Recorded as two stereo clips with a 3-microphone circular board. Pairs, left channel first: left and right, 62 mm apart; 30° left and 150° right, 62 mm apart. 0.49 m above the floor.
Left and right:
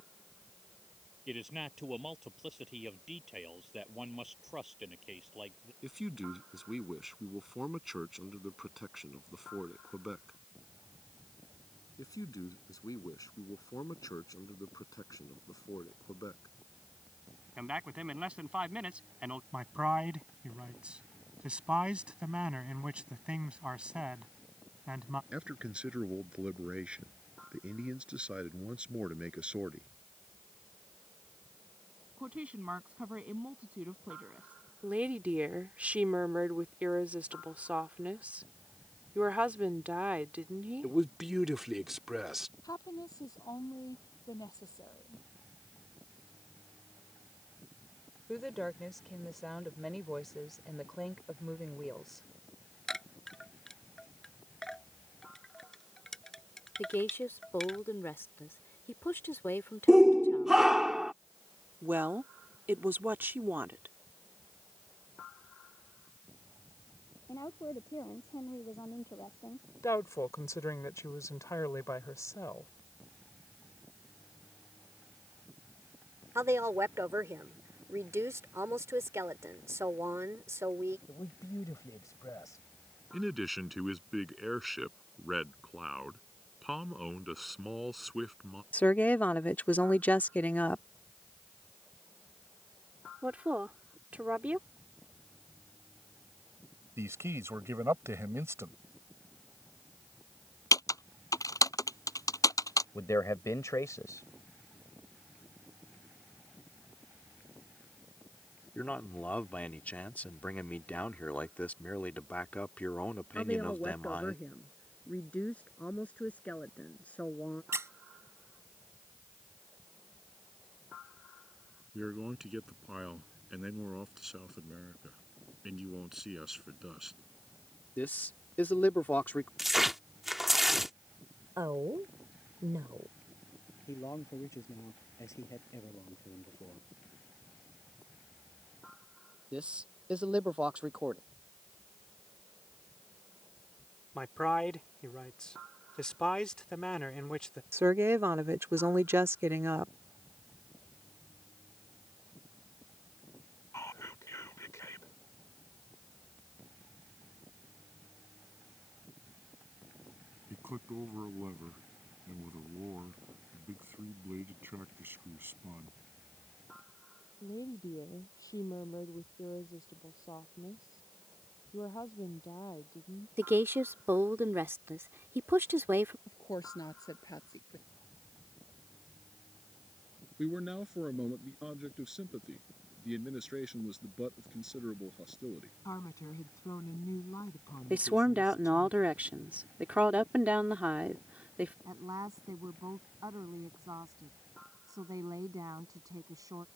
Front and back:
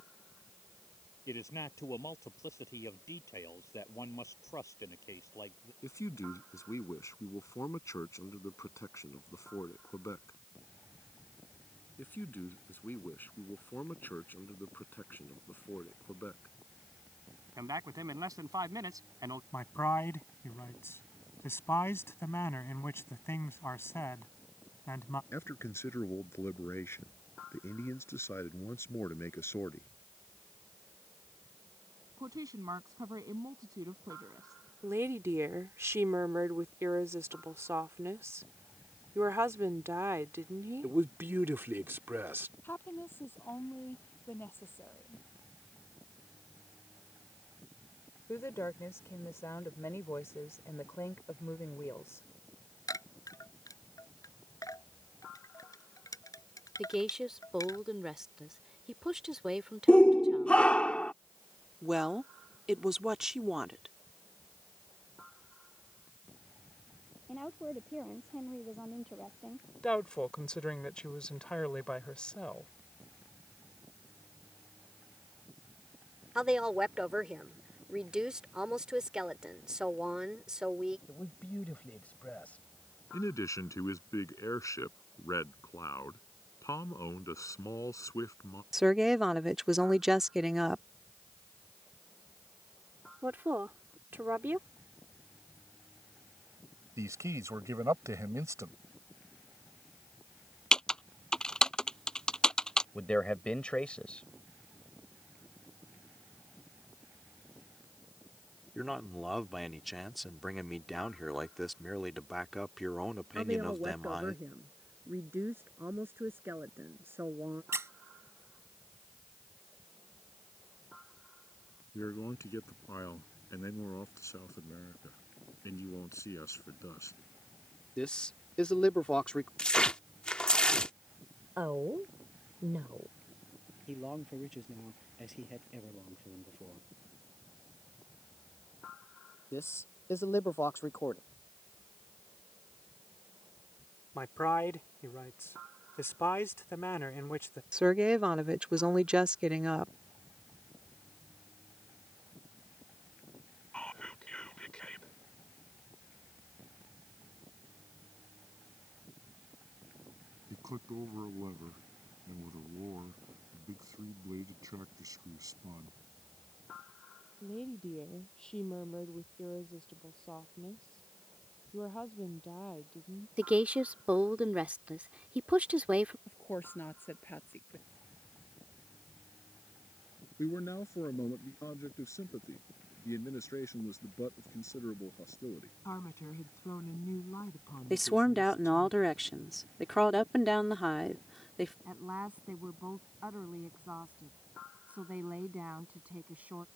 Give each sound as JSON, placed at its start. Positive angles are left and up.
{"t": 1.3, "sound": "a man speaking", "azimuth_deg": -5}
{"t": 5.8, "sound": "a man speaking", "azimuth_deg": -5}
{"t": 12.0, "sound": "a man speaking", "azimuth_deg": 90}
{"t": 17.6, "sound": "a man speaking", "azimuth_deg": -160}
{"t": 19.5, "sound": "a man speaking", "azimuth_deg": -20}
{"t": 25.3, "sound": "a man speaking", "azimuth_deg": -15}
{"t": 32.2, "sound": "a woman speaking", "azimuth_deg": -155}
{"t": 34.8, "sound": "a woman speaking", "azimuth_deg": -145}
{"t": 40.8, "sound": "a man speaking", "azimuth_deg": -170}
{"t": 42.6, "sound": "a woman speaking", "azimuth_deg": 85}
{"t": 48.3, "sound": "a woman speaking", "azimuth_deg": 5}
{"t": 52.9, "sound": "a chime", "azimuth_deg": 10}
{"t": 56.8, "sound": "a woman speaking", "azimuth_deg": 130}
{"t": 59.9, "sound": "a shout", "azimuth_deg": -20}
{"t": 61.8, "sound": "a woman speaking", "azimuth_deg": -70}
{"t": 67.3, "sound": "a woman speaking", "azimuth_deg": 115}
{"t": 69.8, "sound": "a woman speaking", "azimuth_deg": 100}
{"t": 76.3, "sound": "a woman speaking", "azimuth_deg": -75}
{"t": 81.1, "sound": "a man speaking", "azimuth_deg": 95}
{"t": 83.1, "sound": "a man speaking", "azimuth_deg": 0}
{"t": 88.7, "sound": "a woman speaking", "azimuth_deg": 130}
{"t": 93.2, "sound": "a woman speaking", "azimuth_deg": -135}
{"t": 97.0, "sound": "a man speaking", "azimuth_deg": -125}
{"t": 100.7, "sound": "typing on a keyboard", "azimuth_deg": 110}
{"t": 103.0, "sound": "a man speaking", "azimuth_deg": 100}
{"t": 108.8, "sound": "a man speaking", "azimuth_deg": 120}
{"t": 113.3, "sound": "a woman speaking", "azimuth_deg": 155}
{"t": 117.7, "sound": "a squeak", "azimuth_deg": -120}
{"t": 121.9, "sound": "a man speaking", "azimuth_deg": -5}
{"t": 128.0, "sound": "a man speaking", "azimuth_deg": 85}
{"t": 129.6, "sound": "tearing paper", "azimuth_deg": -10}
{"t": 131.6, "sound": "a woman speaking", "azimuth_deg": -95}
{"t": 133.9, "sound": "a man speaking", "azimuth_deg": 125}
{"t": 139.5, "sound": "a man speaking", "azimuth_deg": -15}
{"t": 144.2, "sound": "a man speaking", "azimuth_deg": 20}
{"t": 147.7, "sound": "a woman speaking", "azimuth_deg": -80}
{"t": 153.7, "sound": "whispering", "azimuth_deg": 100}
{"t": 160.5, "sound": "a man speaking", "azimuth_deg": -140}
{"t": 167.4, "sound": "a woman speaking", "azimuth_deg": 110}
{"t": 173.4, "sound": "a woman speaking", "azimuth_deg": -95}
{"t": 176.3, "sound": "a woman speaking", "azimuth_deg": 85}
{"t": 180.4, "sound": "a man speaking", "azimuth_deg": -5}
{"t": 185.8, "sound": "a woman speaking", "azimuth_deg": 70}
{"t": 187.9, "sound": "a woman speaking", "azimuth_deg": -60}
{"t": 191.8, "sound": "a woman speaking", "azimuth_deg": -85}